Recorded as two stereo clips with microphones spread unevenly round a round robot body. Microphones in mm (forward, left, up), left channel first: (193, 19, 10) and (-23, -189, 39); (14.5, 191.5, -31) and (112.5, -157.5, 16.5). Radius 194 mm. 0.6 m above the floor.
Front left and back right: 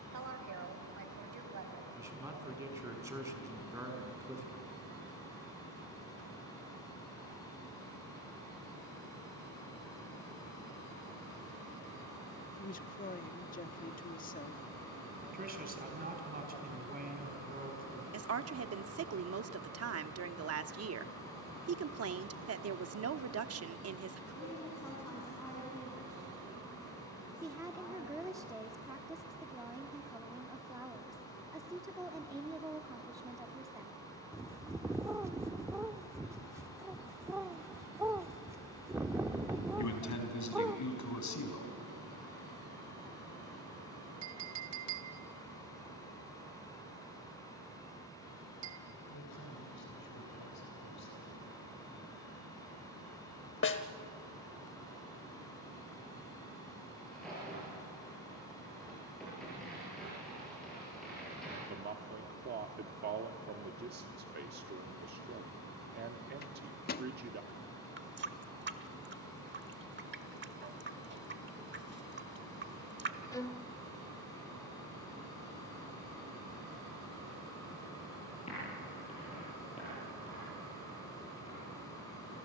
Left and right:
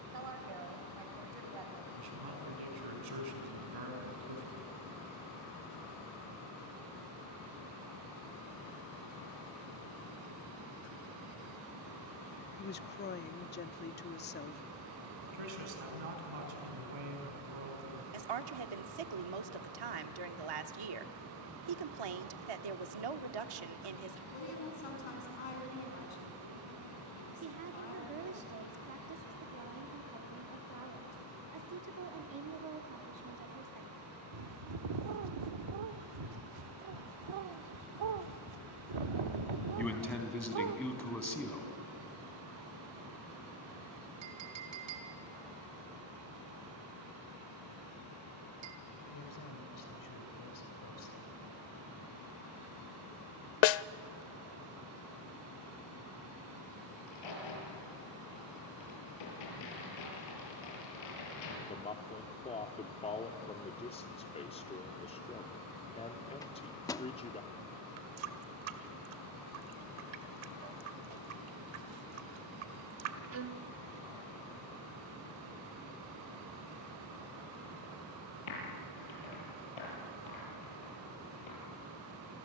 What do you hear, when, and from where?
0.1 s a woman speaking: 115° right, 3 m; by 1.9 s 105° right, 5 m
1.9 s a man speaking: 55° right, 5.5 m
12.6 s a woman speaking: 80° left, 0.6 m
15.2 s a man speaking: 75° right, 5.5 m
18.1 s a woman speaking: 100° right, 1.2 m
24.3 s a woman speaking: 125° left, 6.5 m
27.4 s a woman speaking: 55° right, 1.6 m
34.3 s a bird: 55° right, 1.2 m
39.8 s a man speaking: 20° left, 4.5 m
44.2 s a clink: 105° right, 2.5 m
49.1 s a woman speaking: 80° left, 3.5 m
53.6 s a snare drum: 105° left, 0.5 m
57.0 s a crack: 135° left, 9 m
61.7 s a man speaking: 170° left, 0.7 m
66.4 s a microwave: 45° left, 0.7 m
68.0 s a running tap: 80° right, 1.6 m
73.3 s a violin: 25° right, 0.9 m
78.5 s typing on a keyboard: 120° left, 9 m